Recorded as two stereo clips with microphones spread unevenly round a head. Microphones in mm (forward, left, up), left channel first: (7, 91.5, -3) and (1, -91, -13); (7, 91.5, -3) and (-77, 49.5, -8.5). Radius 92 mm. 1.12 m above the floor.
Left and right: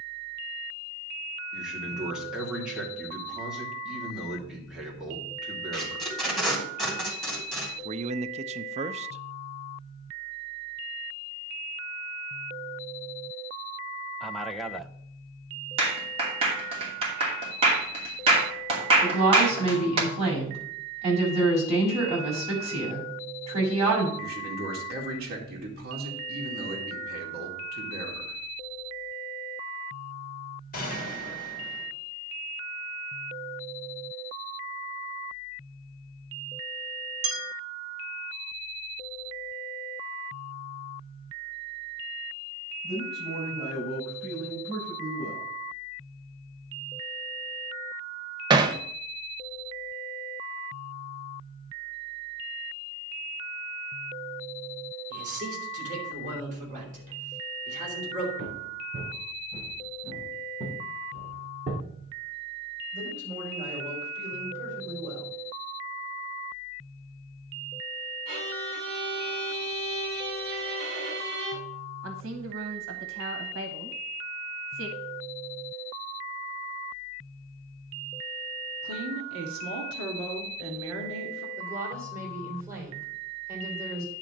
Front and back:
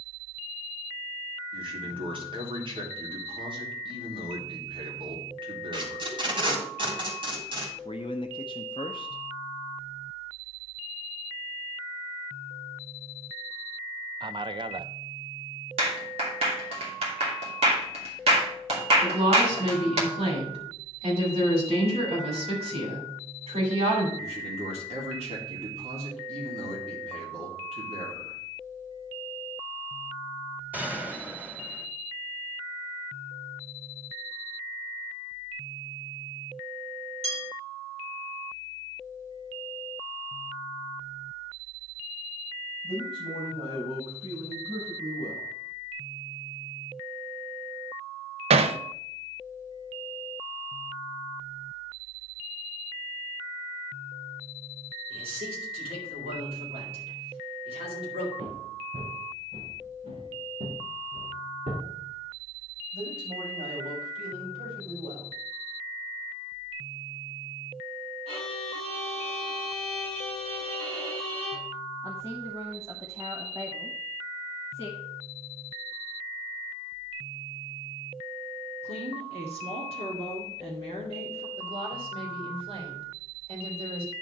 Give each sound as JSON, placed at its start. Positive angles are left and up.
{"t": 1.5, "sound": "a man speaking", "azimuth_deg": 180, "distance_m": 3.0}
{"t": 5.7, "sound": "tape being pulled", "azimuth_deg": 180, "distance_m": 3.0}
{"t": 7.8, "sound": "a man speaking", "azimuth_deg": -35, "distance_m": 0.5}
{"t": 14.2, "sound": "a man speaking", "azimuth_deg": 180, "distance_m": 0.6}
{"t": 15.8, "sound": "a clap", "azimuth_deg": -155, "distance_m": 2.5}
{"t": 19.0, "sound": "a woman speaking", "azimuth_deg": -150, "distance_m": 5.5}
{"t": 24.2, "sound": "a man speaking", "azimuth_deg": -130, "distance_m": 2.5}
{"t": 30.7, "sound": "a gunshot", "azimuth_deg": 135, "distance_m": 2.5}
{"t": 37.2, "sound": "a bell", "azimuth_deg": -145, "distance_m": 3.0}
{"t": 42.8, "sound": "a man speaking", "azimuth_deg": -135, "distance_m": 5.5}
{"t": 48.5, "sound": "hammering", "azimuth_deg": -160, "distance_m": 0.7}
{"t": 55.1, "sound": "a man speaking", "azimuth_deg": -145, "distance_m": 4.5}
{"t": 58.4, "sound": "footsteps", "azimuth_deg": -125, "distance_m": 5.5}
{"t": 62.9, "sound": "a man speaking", "azimuth_deg": -150, "distance_m": 6.5}
{"t": 68.2, "sound": "a violin", "azimuth_deg": -130, "distance_m": 4.5}
{"t": 72.0, "sound": "a woman speaking", "azimuth_deg": -85, "distance_m": 1.2}
{"t": 78.8, "sound": "a woman speaking", "azimuth_deg": -110, "distance_m": 2.5}
{"t": 81.6, "sound": "a woman speaking", "azimuth_deg": -170, "distance_m": 3.5}